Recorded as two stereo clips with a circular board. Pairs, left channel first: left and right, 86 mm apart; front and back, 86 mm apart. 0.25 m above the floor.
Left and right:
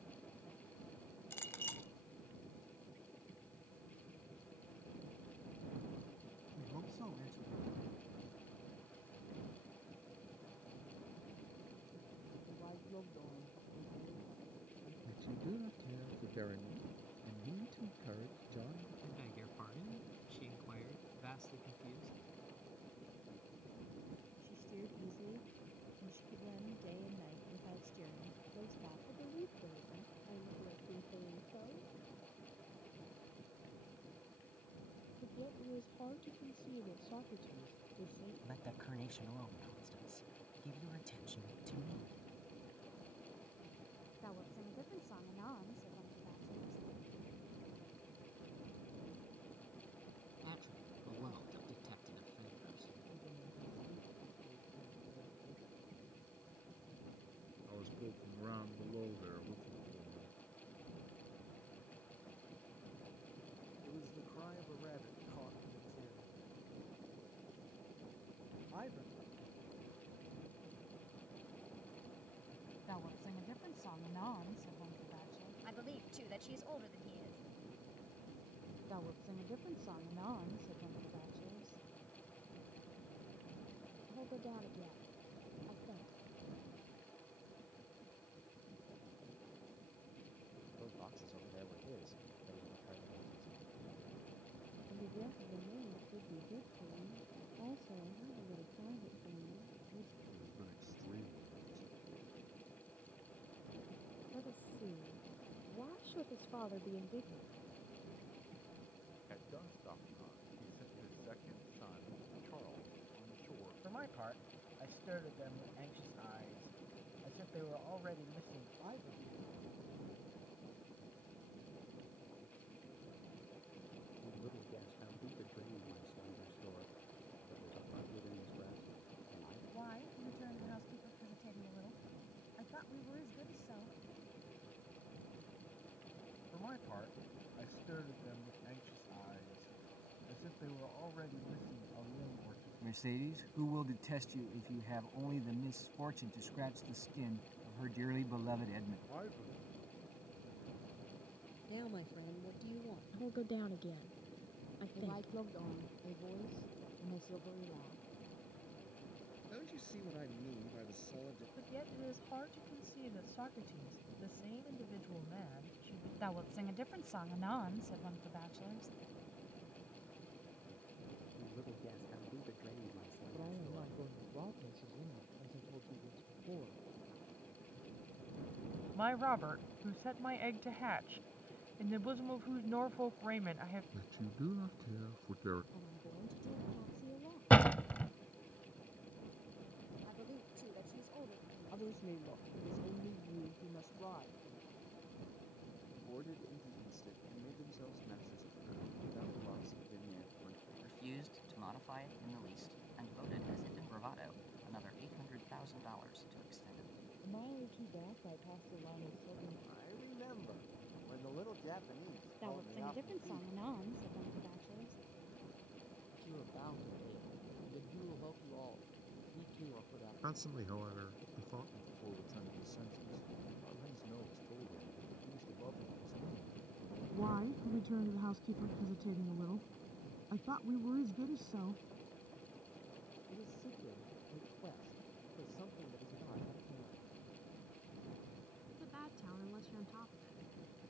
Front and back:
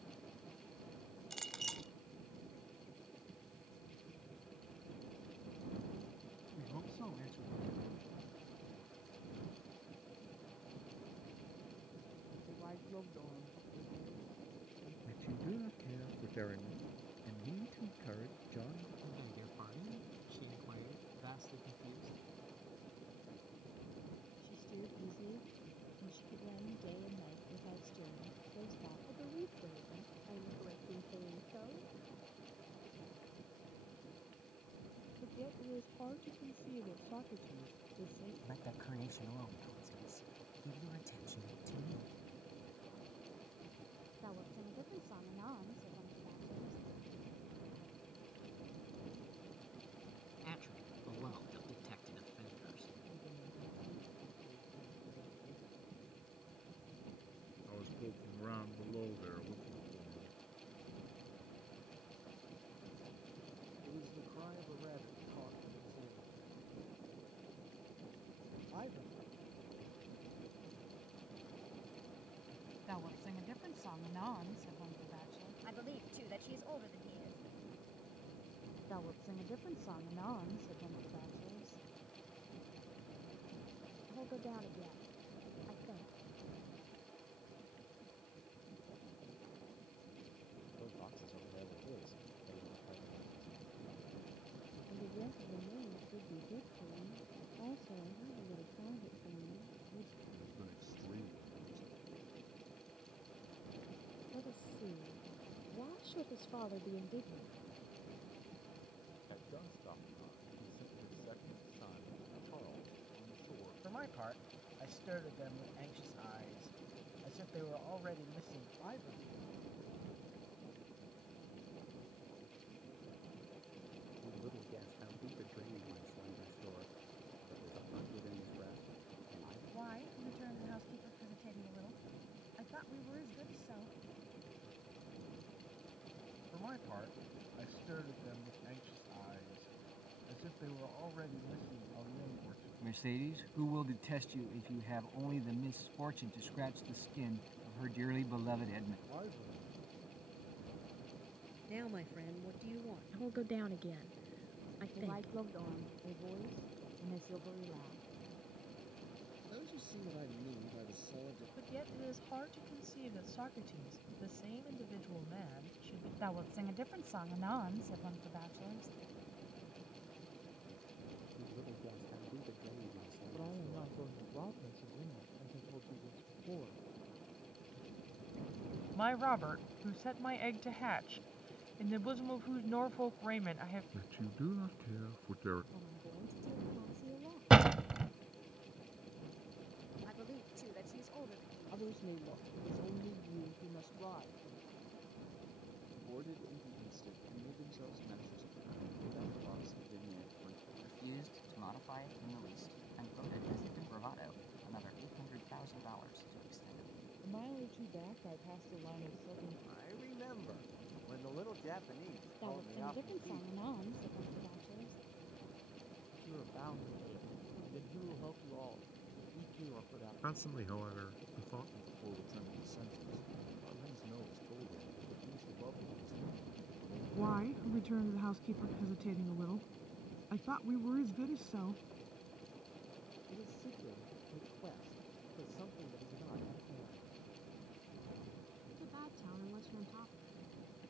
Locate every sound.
1.3 s a clink: 80° left
6.6 s a man speaking: 70° right
12.5 s a woman speaking: 85° left
15.1 s a man speaking: 60° right
19.0 s a man speaking: 170° left
24.4 s a woman speaking: 30° right
29.1 s a woman speaking: 95° left
35.2 s a woman speaking: 65° left
38.4 s a woman speaking: 15° left
44.2 s a woman speaking: 145° left
50.4 s a man speaking: 80° right
53.1 s a woman speaking: 5° right
57.7 s a man speaking: 55° right
63.8 s a man speaking: 150° left
68.7 s a man speaking: 155° right
72.9 s a woman speaking: 95° left
75.6 s a woman speaking: 155° right
78.9 s a woman speaking: 55° right
84.1 s a woman speaking: 110° right
90.8 s a man speaking: 5° right
94.9 s a woman speaking: 45° right
100.3 s a man speaking: 135° right
104.3 s a woman speaking: 20° left
109.3 s a man speaking: 20° left
113.8 s a man speaking: 110° right
118.8 s a man speaking: 70° right
124.2 s a man speaking: 125° left
129.7 s a woman speaking: 105° left
136.5 s a man speaking: 125° left
142.8 s a man speaking: 125° right
149.1 s a man speaking: 165° left
151.7 s a woman speaking: 110° left
153.1 s a woman speaking: 105° left
154.9 s a woman speaking: 115° left
159.5 s a man speaking: 170° left
161.6 s a woman speaking: 70° left
166.2 s a woman speaking: 170° left
171.4 s a man speaking: 155° left
173.3 s a woman speaking: 75° right
178.9 s a woman speaking: 65° right
183.9 s a man speaking: 120° right
185.7 s a woman speaking: 125° left
187.5 s a door slam: 115° left
190.1 s a woman speaking: 90° right
191.7 s a woman speaking: 35° left
195.9 s a man speaking: 145° left
200.7 s a man speaking: 5° right
207.2 s a woman speaking: 85° left
209.7 s a man speaking: 55° left
212.4 s a woman speaking: 10° right
216.1 s a woman speaking: 70° left
220.2 s a man speaking: 60° right
221.7 s a man speaking: 135° left
227.1 s a woman speaking: 100° right
233.3 s a man speaking: 50° left
238.7 s a woman speaking: 170° right